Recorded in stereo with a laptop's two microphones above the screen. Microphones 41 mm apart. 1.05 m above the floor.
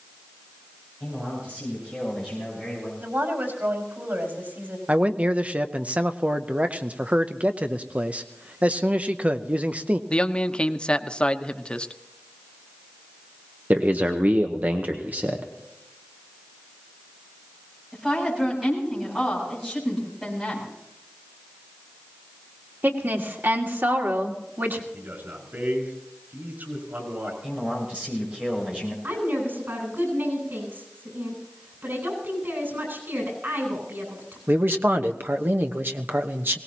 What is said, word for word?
The water was growing cooler as the season. I went near the ship and semaphored directions for her to get to this place as soon as she could, using steam. The young man came and sat beside the hypnotist. There is a real danger, he said. If I had thrown anything at all, it shouldn't have been that. Sickness and sorrow, which... He does not bathe, eats with unwashed... Came along to see you killed, as you know. I'm nervous about a good many things, Sabine, but I don't think there is much here that I won't be able to talk. We responded, partly in English and partly in...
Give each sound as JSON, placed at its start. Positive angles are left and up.
{"t": 1.0, "sound": "a man speaking", "side_deg": -40, "distance_m": 7.5}
{"t": 3.0, "sound": "a woman speaking", "side_deg": -60, "distance_m": 5.5}
{"t": 4.9, "sound": "a man speaking", "side_deg": -35, "distance_m": 0.6}
{"t": 10.1, "sound": "a man speaking", "side_deg": 25, "distance_m": 0.9}
{"t": 13.7, "sound": "a man speaking", "side_deg": -45, "distance_m": 1.0}
{"t": 17.9, "sound": "a woman speaking", "side_deg": -10, "distance_m": 7.5}
{"t": 22.8, "sound": "a woman speaking", "side_deg": -60, "distance_m": 2.5}
{"t": 24.9, "sound": "a man speaking", "side_deg": -55, "distance_m": 5.5}
{"t": 27.4, "sound": "a man speaking", "side_deg": -35, "distance_m": 6.0}
{"t": 29.0, "sound": "a woman speaking", "side_deg": -60, "distance_m": 9.0}
{"t": 34.5, "sound": "a man speaking", "side_deg": -60, "distance_m": 1.1}